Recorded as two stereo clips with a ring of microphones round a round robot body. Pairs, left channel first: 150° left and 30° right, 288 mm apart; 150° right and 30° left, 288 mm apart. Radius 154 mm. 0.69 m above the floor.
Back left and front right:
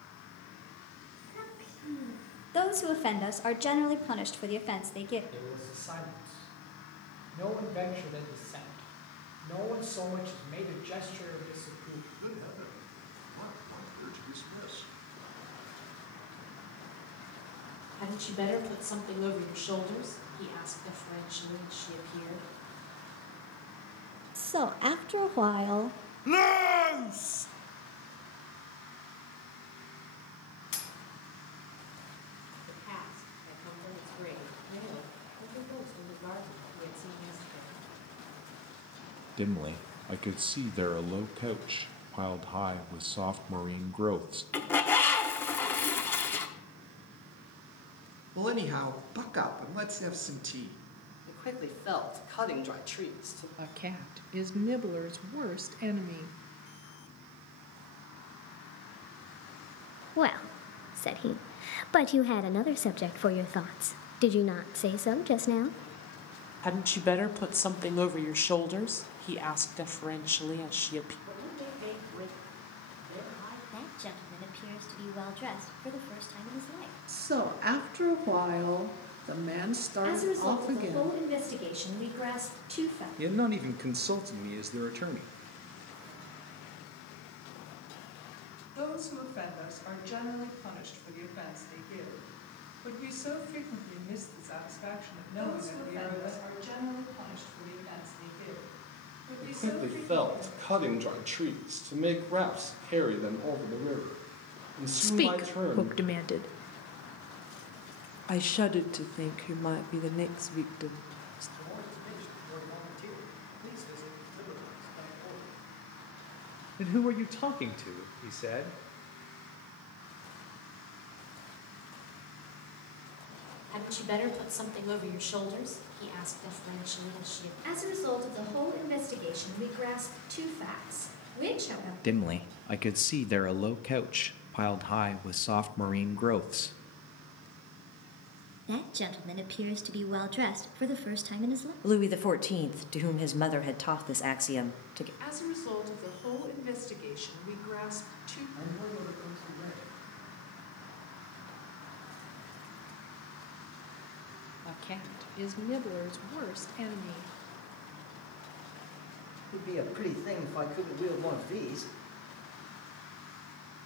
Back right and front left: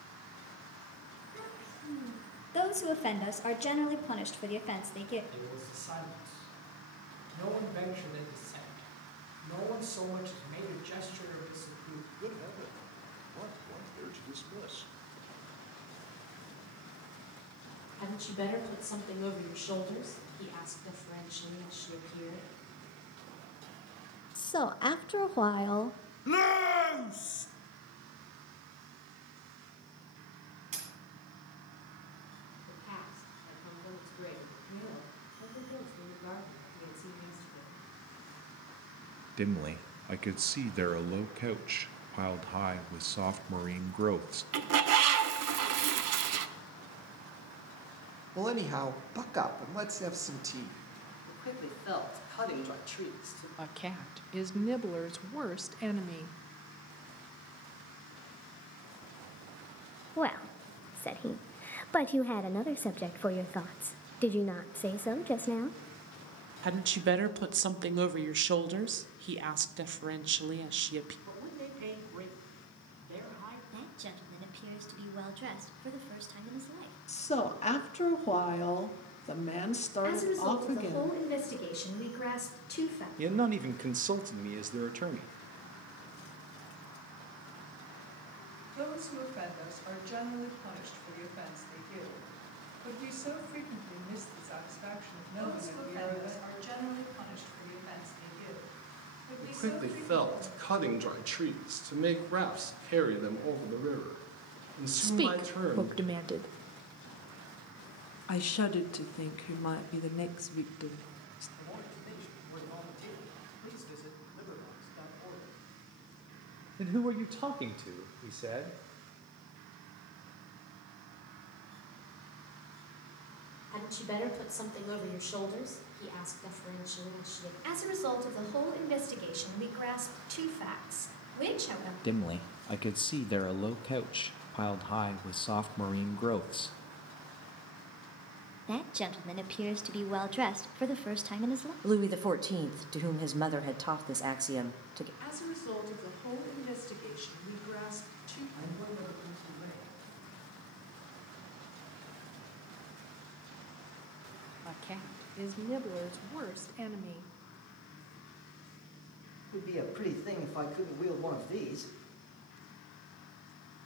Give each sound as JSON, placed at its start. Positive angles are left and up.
{"t": 1.2, "sound": "a child speaking", "azimuth_deg": 85, "distance_m": 4.5}
{"t": 2.5, "sound": "a woman speaking", "azimuth_deg": -175, "distance_m": 1.0}
{"t": 5.3, "sound": "a man speaking", "azimuth_deg": 65, "distance_m": 3.0}
{"t": 12.2, "sound": "a man speaking", "azimuth_deg": -35, "distance_m": 1.7}
{"t": 18.0, "sound": "a woman speaking", "azimuth_deg": 180, "distance_m": 2.5}
{"t": 24.4, "sound": "a woman speaking", "azimuth_deg": -85, "distance_m": 0.5}
{"t": 26.3, "sound": "a shout", "azimuth_deg": -170, "distance_m": 0.8}
{"t": 30.7, "sound": "a dropped coin", "azimuth_deg": 95, "distance_m": 2.5}
{"t": 32.7, "sound": "a woman speaking", "azimuth_deg": 170, "distance_m": 2.5}
{"t": 39.4, "sound": "a man speaking", "azimuth_deg": 25, "distance_m": 0.5}
{"t": 44.5, "sound": "a bird", "azimuth_deg": 65, "distance_m": 0.8}
{"t": 48.4, "sound": "a woman speaking", "azimuth_deg": -45, "distance_m": 1.3}
{"t": 51.3, "sound": "a man speaking", "azimuth_deg": 175, "distance_m": 2.0}
{"t": 53.6, "sound": "a woman speaking", "azimuth_deg": -60, "distance_m": 0.6}
{"t": 60.2, "sound": "a woman speaking", "azimuth_deg": 130, "distance_m": 0.5}
{"t": 66.6, "sound": "a woman speaking", "azimuth_deg": 70, "distance_m": 0.8}
{"t": 71.3, "sound": "a man speaking", "azimuth_deg": 15, "distance_m": 2.5}
{"t": 73.7, "sound": "a woman speaking", "azimuth_deg": 65, "distance_m": 1.4}
{"t": 77.1, "sound": "a woman speaking", "azimuth_deg": -85, "distance_m": 1.0}
{"t": 80.0, "sound": "a woman speaking", "azimuth_deg": -100, "distance_m": 1.9}
{"t": 83.2, "sound": "a man speaking", "azimuth_deg": -10, "distance_m": 0.8}
{"t": 88.8, "sound": "a woman speaking", "azimuth_deg": 90, "distance_m": 3.5}
{"t": 95.4, "sound": "a woman speaking", "azimuth_deg": 45, "distance_m": 5.0}
{"t": 99.4, "sound": "a man speaking", "azimuth_deg": 30, "distance_m": 1.5}
{"t": 105.0, "sound": "a woman speaking", "azimuth_deg": 100, "distance_m": 0.7}
{"t": 108.3, "sound": "a woman speaking", "azimuth_deg": -155, "distance_m": 0.9}
{"t": 111.6, "sound": "a man speaking", "azimuth_deg": -160, "distance_m": 3.5}
{"t": 116.8, "sound": "a man speaking", "azimuth_deg": 100, "distance_m": 0.9}
{"t": 123.7, "sound": "a woman speaking", "azimuth_deg": 130, "distance_m": 3.0}
{"t": 127.6, "sound": "a woman speaking", "azimuth_deg": 25, "distance_m": 2.0}
{"t": 132.0, "sound": "a man speaking", "azimuth_deg": 155, "distance_m": 0.5}
{"t": 138.7, "sound": "a woman speaking", "azimuth_deg": -55, "distance_m": 0.8}
{"t": 141.8, "sound": "a woman speaking", "azimuth_deg": 100, "distance_m": 0.9}
{"t": 145.2, "sound": "a woman speaking", "azimuth_deg": 165, "distance_m": 2.5}
{"t": 148.6, "sound": "a man speaking", "azimuth_deg": 60, "distance_m": 4.5}
{"t": 154.7, "sound": "a woman speaking", "azimuth_deg": 110, "distance_m": 1.0}
{"t": 159.5, "sound": "a man speaking", "azimuth_deg": -150, "distance_m": 3.0}